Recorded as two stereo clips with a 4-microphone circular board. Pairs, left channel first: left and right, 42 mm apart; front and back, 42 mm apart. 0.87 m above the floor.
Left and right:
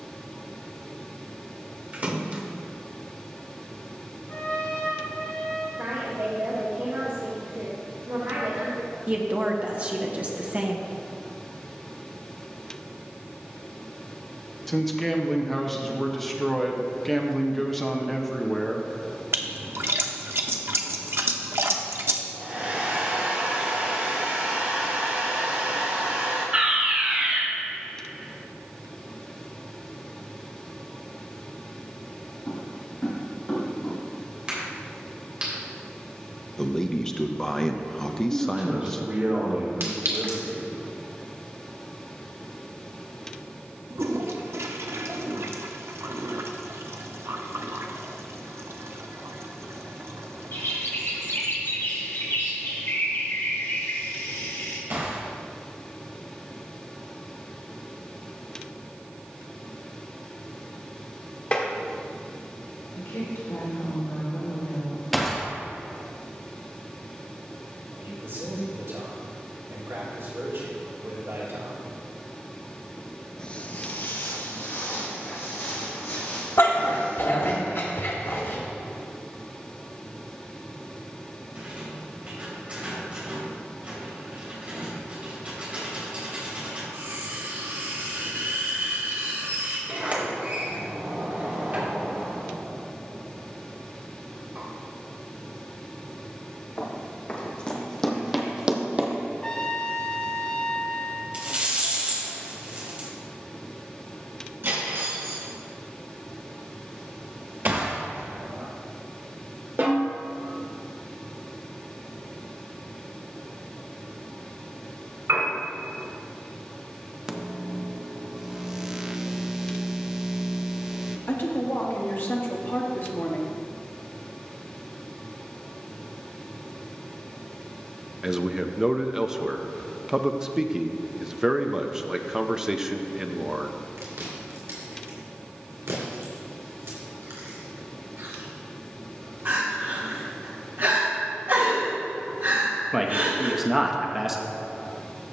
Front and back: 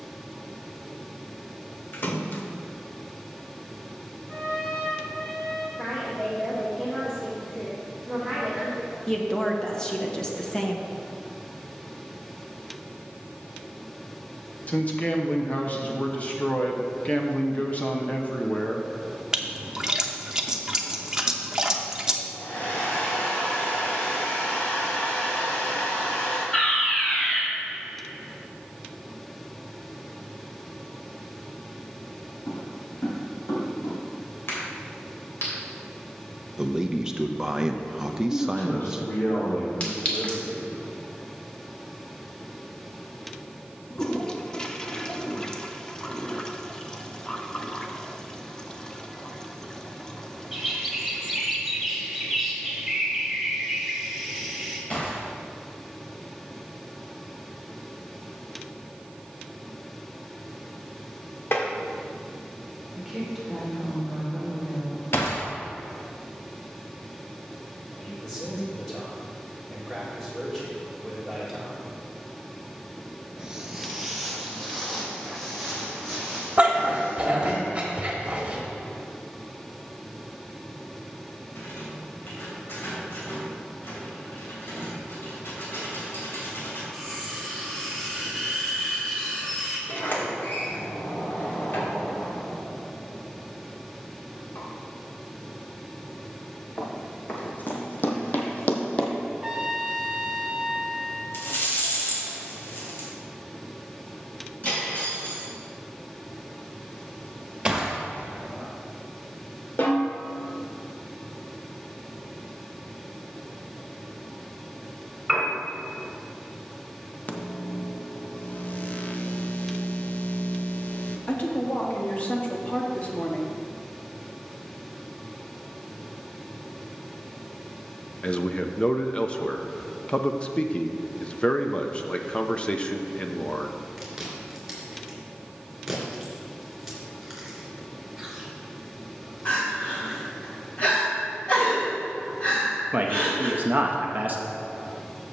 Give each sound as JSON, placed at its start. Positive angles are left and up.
{"t": 1.9, "sound": "a splash", "azimuth_deg": -35, "distance_m": 0.9}
{"t": 4.3, "sound": "a trumpet", "azimuth_deg": 55, "distance_m": 3.0}
{"t": 5.8, "sound": "a woman speaking", "azimuth_deg": -85, "distance_m": 1.7}
{"t": 9.1, "sound": "a woman speaking", "azimuth_deg": -65, "distance_m": 1.1}
{"t": 14.7, "sound": "a man speaking", "azimuth_deg": 10, "distance_m": 1.0}
{"t": 19.3, "sound": "a splash", "azimuth_deg": -105, "distance_m": 0.7}
{"t": 22.4, "sound": "a hair dryer", "azimuth_deg": -45, "distance_m": 3.0}
{"t": 26.5, "sound": "a fire alarm", "azimuth_deg": -50, "distance_m": 2.5}
{"t": 32.5, "sound": "footsteps", "azimuth_deg": 25, "distance_m": 3.5}
{"t": 34.5, "sound": "a crack", "azimuth_deg": -25, "distance_m": 2.5}
{"t": 36.6, "sound": "a man speaking", "azimuth_deg": 145, "distance_m": 0.6}
{"t": 38.3, "sound": "a man speaking", "azimuth_deg": -35, "distance_m": 1.6}
{"t": 39.8, "sound": "a clink", "azimuth_deg": -60, "distance_m": 1.9}
{"t": 43.9, "sound": "a toilet flushing", "azimuth_deg": -75, "distance_m": 0.7}
{"t": 50.5, "sound": "a bird", "azimuth_deg": 90, "distance_m": 1.6}
{"t": 54.9, "sound": "a gunshot", "azimuth_deg": -60, "distance_m": 2.5}
{"t": 61.5, "sound": "tapping", "azimuth_deg": 35, "distance_m": 1.2}
{"t": 62.9, "sound": "a woman speaking", "azimuth_deg": 90, "distance_m": 2.0}
{"t": 65.1, "sound": "a gunshot", "azimuth_deg": 5, "distance_m": 1.2}
{"t": 67.9, "sound": "a man speaking", "azimuth_deg": -85, "distance_m": 3.5}
{"t": 73.4, "sound": "footsteps", "azimuth_deg": 130, "distance_m": 0.9}
{"t": 76.6, "sound": "a dog barking", "azimuth_deg": 115, "distance_m": 1.5}
{"t": 81.5, "sound": "a rattle", "azimuth_deg": -25, "distance_m": 3.0}
{"t": 86.9, "sound": "cutlery clinking", "azimuth_deg": -85, "distance_m": 2.5}
{"t": 89.9, "sound": "a sliding door", "azimuth_deg": -35, "distance_m": 2.5}
{"t": 96.8, "sound": "running footsteps", "azimuth_deg": 45, "distance_m": 2.0}
{"t": 99.4, "sound": "a trumpet", "azimuth_deg": 130, "distance_m": 0.7}
{"t": 101.3, "sound": "a rattle", "azimuth_deg": -25, "distance_m": 2.0}
{"t": 104.6, "sound": "cutlery clinking", "azimuth_deg": -55, "distance_m": 3.5}
{"t": 107.7, "sound": "a gunshot", "azimuth_deg": -110, "distance_m": 1.9}
{"t": 109.8, "sound": "a snare drum", "azimuth_deg": -45, "distance_m": 1.5}
{"t": 115.3, "sound": "a piano", "azimuth_deg": -95, "distance_m": 3.0}
{"t": 117.3, "sound": "a microwave", "azimuth_deg": -20, "distance_m": 0.6}
{"t": 121.3, "sound": "a woman speaking", "azimuth_deg": 55, "distance_m": 1.3}
{"t": 128.2, "sound": "a man speaking", "azimuth_deg": -30, "distance_m": 0.5}
{"t": 134.0, "sound": "chewing", "azimuth_deg": -95, "distance_m": 2.5}
{"t": 139.4, "sound": "crying", "azimuth_deg": -55, "distance_m": 3.0}
{"t": 142.9, "sound": "a man speaking", "azimuth_deg": -165, "distance_m": 0.6}